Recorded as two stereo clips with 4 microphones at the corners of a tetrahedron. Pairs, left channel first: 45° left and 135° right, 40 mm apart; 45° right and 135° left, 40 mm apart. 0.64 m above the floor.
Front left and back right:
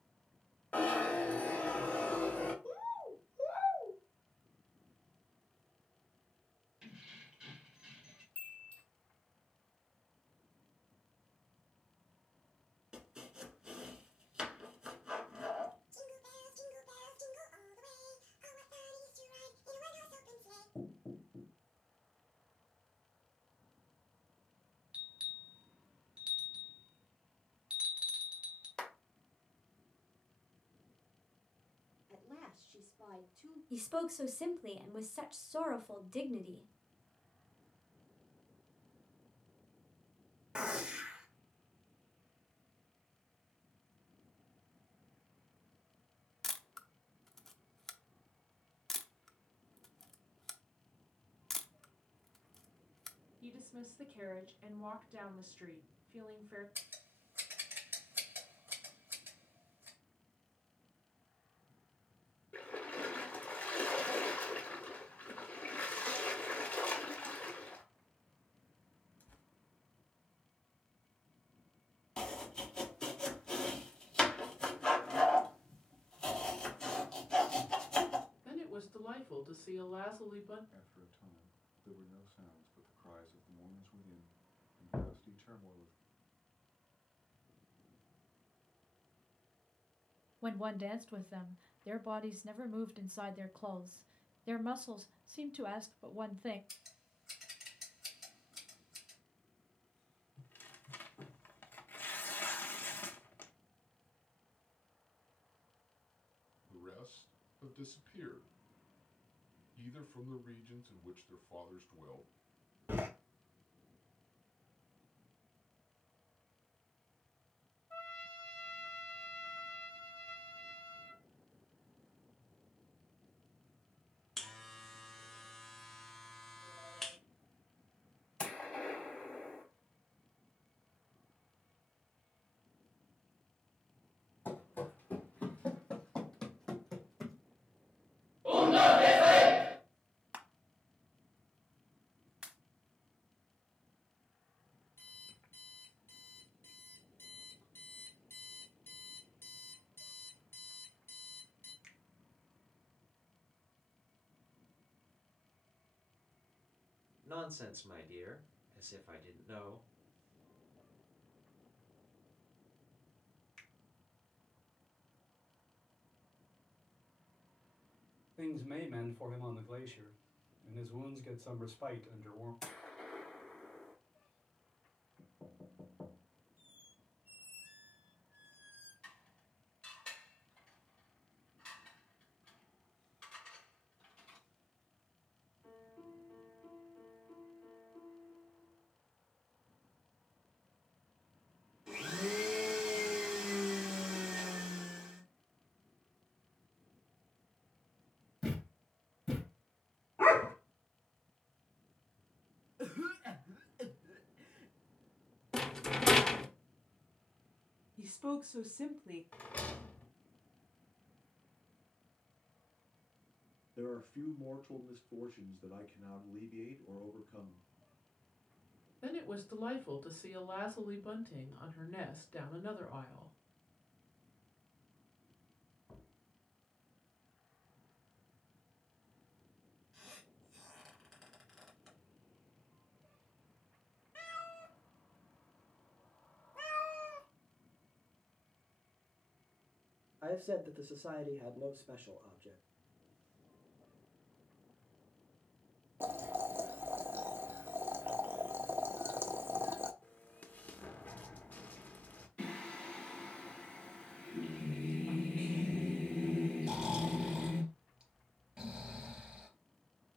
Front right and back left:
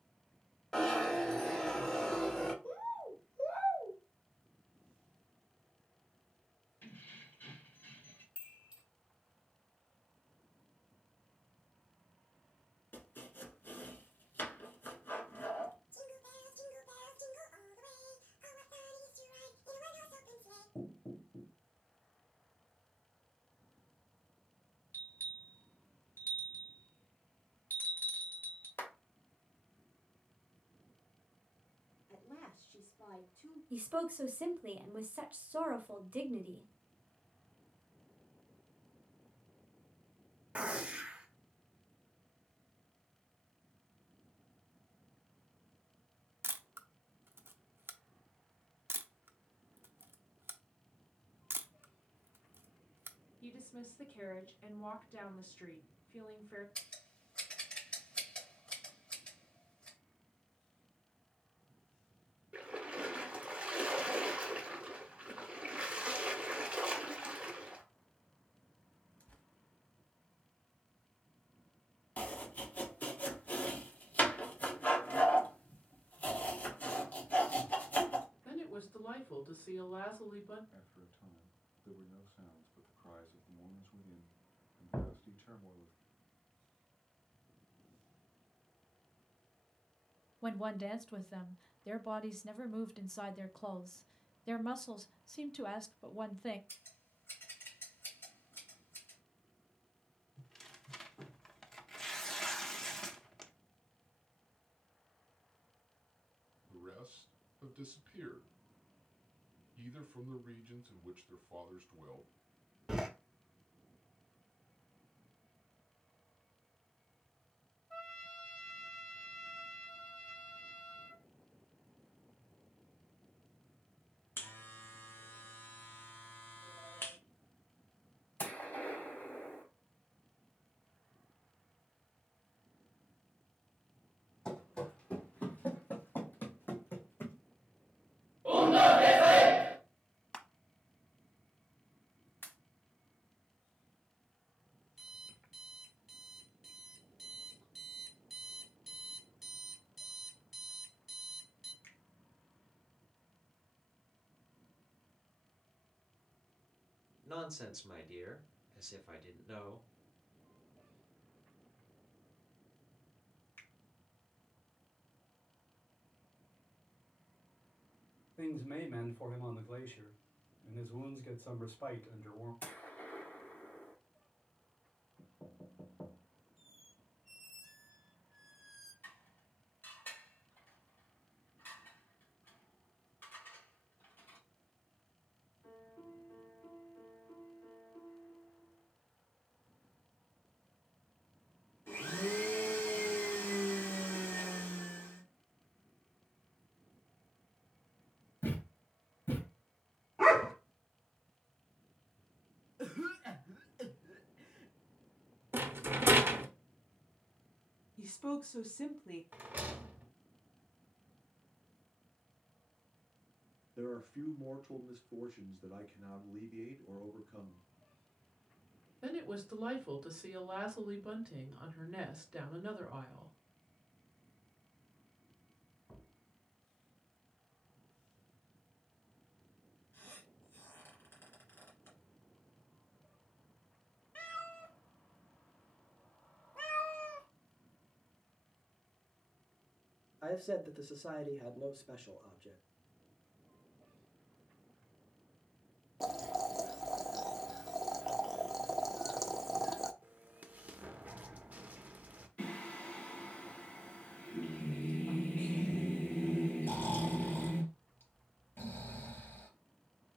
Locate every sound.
0.7 s a zipper: 25° left, 1.4 m
2.6 s a bird: 5° right, 1.9 m
6.8 s keys jangling: 60° right, 1.9 m
8.3 s a chime: 85° left, 1.6 m
12.9 s chopping: 65° right, 1.2 m
15.9 s singing: 20° right, 2.5 m
20.8 s knocking: 5° right, 2.5 m
24.9 s a bell: 70° right, 0.9 m
28.8 s a clap: 25° right, 1.6 m
32.1 s a woman speaking: 60° right, 2.0 m
33.7 s a woman speaking: 150° left, 0.9 m
40.5 s a gunshot: 175° left, 1.0 m
46.4 s a camera shutter: 125° left, 0.5 m
53.4 s a woman speaking: 80° right, 1.2 m
56.8 s scissors: 105° right, 1.1 m
62.5 s a splash: 80° left, 1.2 m
69.2 s tearing paper: 5° left, 1.1 m
72.2 s chopping: 20° right, 1.1 m
78.5 s a woman speaking: 10° right, 2.5 m
80.7 s a man speaking: 10° right, 2.5 m
84.9 s a thud: 25° right, 1.2 m
90.4 s a woman speaking: 110° right, 0.6 m
96.7 s scissors: 45° right, 2.5 m
100.4 s tearing paper: 30° left, 0.6 m
106.7 s a man speaking: 85° left, 1.5 m
112.9 s a door slam: 145° right, 1.0 m
117.9 s a trumpet: 25° left, 1.4 m
124.4 s a buzzer: 35° right, 0.7 m
128.4 s a gunshot: 20° right, 2.5 m
134.4 s running footsteps: 20° left, 1.4 m; by 137.4 s 40° right, 1.6 m
138.4 s a shout: 170° left, 0.9 m
140.3 s crushing: 105° right, 0.6 m
142.4 s a pop: 65° right, 1.8 m
145.0 s an alarm clock: 50° left, 1.1 m
151.8 s a finger snap: 65° right, 1.1 m
157.2 s a man speaking: 150° right, 1.2 m
163.6 s a finger snap: 30° right, 2.5 m
168.4 s a man speaking: 40° right, 2.5 m
172.6 s a gunshot: 30° right, 1.7 m
175.2 s knocking: 5° right, 1.8 m
176.6 s a squeak: 130° right, 1.2 m
179.0 s dishes clattering: 20° right, 2 m
185.6 s a piano: 20° right, 1.7 m
191.9 s a blender: 55° right, 2.5 m
198.4 s a thud: 40° right, 1.9 m
200.2 s a dog barking: 40° left, 1.0 m
202.8 s a cough: 165° right, 0.6 m
205.5 s a rattle: 120° left, 0.6 m
208.0 s a woman speaking: 90° right, 1.2 m
209.3 s a rattle: 95° left, 1.0 m
213.8 s a man speaking: 60° left, 1.2 m
219.0 s a woman speaking: 70° left, 1.4 m
225.9 s a thud: 5° left, 1.5 m
229.9 s a squeak: 35° right, 2 m
234.2 s a cat meowing: 5° left, 1.6 m
240.2 s a man speaking: 130° right, 1.1 m
246.0 s boiling: 140° right, 0.5 m
250.0 s an explosion: 90° left, 0.6 m
252.4 s singing: straight ahead, 2.5 m
256.6 s snoring: 60° right, 2.5 m